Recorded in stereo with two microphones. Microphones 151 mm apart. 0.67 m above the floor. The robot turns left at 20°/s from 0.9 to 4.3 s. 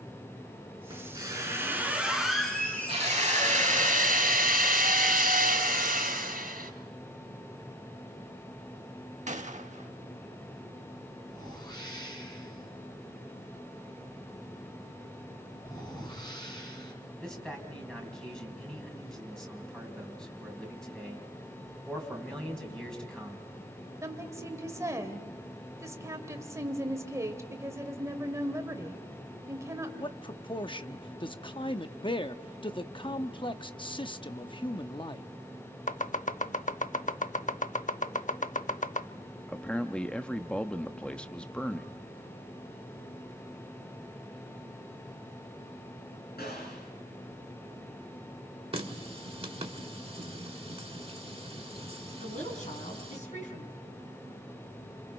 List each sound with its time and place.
0.9 s a squeak: 150° right, 5 m; by 3.9 s 150° left, 5 m
2.9 s a drill: 35° right (ahead or behind), 4 m; by 6.7 s 65° right (ahead or behind), 4 m
9.3 s a gunshot: 50° right (ahead or behind), 0.9 m
11.3 s a whoosh: 25° left (ahead or behind), 4.5 m
17.2 s a man speaking: 5° left (ahead or behind), 4 m
24.0 s a woman speaking: 20° right (ahead or behind), 2.5 m
30.0 s a man speaking: 30° left (ahead or behind), 0.7 m
35.9 s chopping: 50° left (ahead or behind), 0.6 m
39.5 s a man speaking: 5° left (ahead or behind), 0.6 m
46.4 s a gunshot: 80° left, 7 m
48.7 s a running tap: 40° right (ahead or behind), 1.4 m
52.2 s a woman speaking: 50° left (ahead or behind), 5.5 m